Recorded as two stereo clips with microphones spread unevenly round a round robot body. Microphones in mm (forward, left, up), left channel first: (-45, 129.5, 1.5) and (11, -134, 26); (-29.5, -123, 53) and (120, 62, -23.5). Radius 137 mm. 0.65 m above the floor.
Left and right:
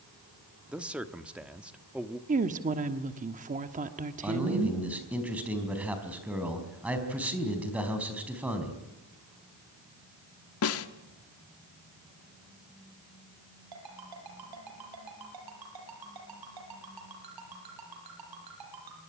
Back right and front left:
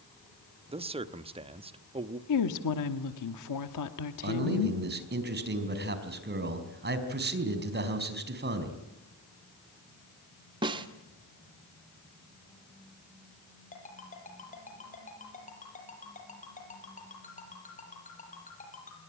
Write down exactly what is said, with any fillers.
Thus circumstanced, a w- Here's what I'm looking for, thought D'Artagnan. On leaving this interesting but hapless girl, I have proceeded to the house of Stefani.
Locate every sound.
0.7 s a man speaking: 10° left, 1.4 m
2.3 s a woman speaking: 140° right, 1.4 m
4.2 s a man speaking: 5° left, 4 m
10.6 s a snare drum: 105° left, 1.5 m
13.7 s a ringtone: 70° right, 8 m